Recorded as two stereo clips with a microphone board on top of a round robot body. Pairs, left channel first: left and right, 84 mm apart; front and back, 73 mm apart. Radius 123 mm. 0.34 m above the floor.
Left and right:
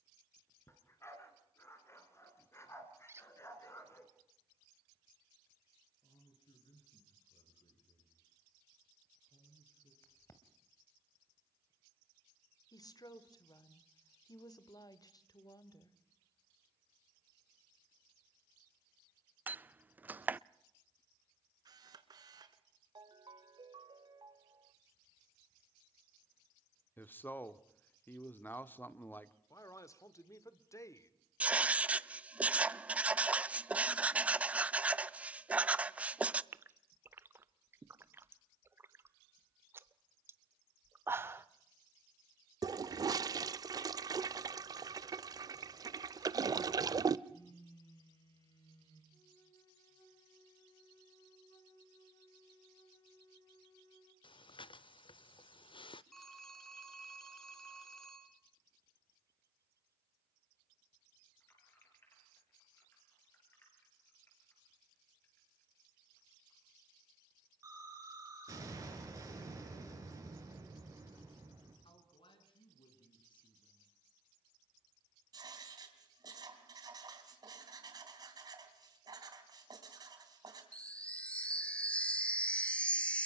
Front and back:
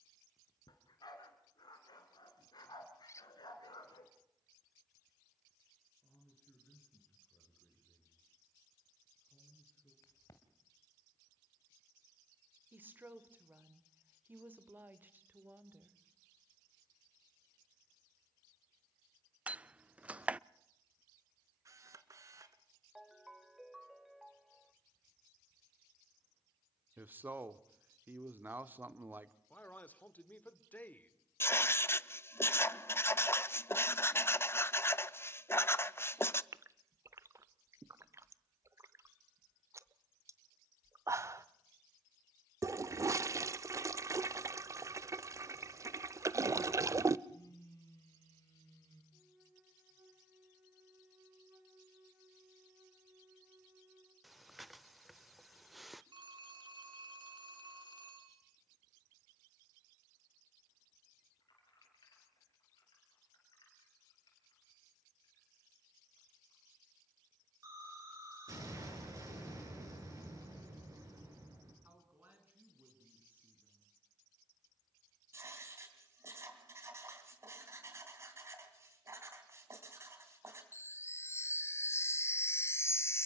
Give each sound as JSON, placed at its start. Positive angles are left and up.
{"t": 0.7, "sound": "a dog barking", "azimuth_deg": 30, "distance_m": 2.0}
{"t": 3.1, "sound": "a squeak", "azimuth_deg": -35, "distance_m": 0.8}
{"t": 6.0, "sound": "a man speaking", "azimuth_deg": 65, "distance_m": 7.0}
{"t": 10.0, "sound": "a crack", "azimuth_deg": 40, "distance_m": 1.8}
{"t": 12.7, "sound": "a woman speaking", "azimuth_deg": 120, "distance_m": 1.4}
{"t": 19.5, "sound": "a door slam", "azimuth_deg": -130, "distance_m": 0.5}
{"t": 21.6, "sound": "a camera shutter", "azimuth_deg": -135, "distance_m": 1.0}
{"t": 22.9, "sound": "a ringtone", "azimuth_deg": -95, "distance_m": 1.4}
{"t": 27.0, "sound": "a man speaking", "azimuth_deg": 140, "distance_m": 0.9}
{"t": 29.5, "sound": "a man speaking", "azimuth_deg": 60, "distance_m": 1.2}
{"t": 31.4, "sound": "writing", "azimuth_deg": -25, "distance_m": 0.6}
{"t": 36.5, "sound": "a gasp", "azimuth_deg": -145, "distance_m": 0.8}
{"t": 42.6, "sound": "a toilet flushing", "azimuth_deg": -135, "distance_m": 0.6}
{"t": 47.3, "sound": "a phone buzzing", "azimuth_deg": 50, "distance_m": 6.0}
{"t": 49.1, "sound": "a flute", "azimuth_deg": 120, "distance_m": 2.5}
{"t": 54.2, "sound": "breathing", "azimuth_deg": 90, "distance_m": 0.5}
{"t": 56.1, "sound": "a phone ringing", "azimuth_deg": 175, "distance_m": 3.5}
{"t": 61.4, "sound": "keys jangling", "azimuth_deg": 30, "distance_m": 5.0}
{"t": 67.6, "sound": "an explosion", "azimuth_deg": -140, "distance_m": 8.0}
{"t": 71.8, "sound": "a woman speaking", "azimuth_deg": 110, "distance_m": 4.5}
{"t": 75.3, "sound": "writing", "azimuth_deg": -130, "distance_m": 3.0}
{"t": 80.7, "sound": "a chime", "azimuth_deg": 25, "distance_m": 0.5}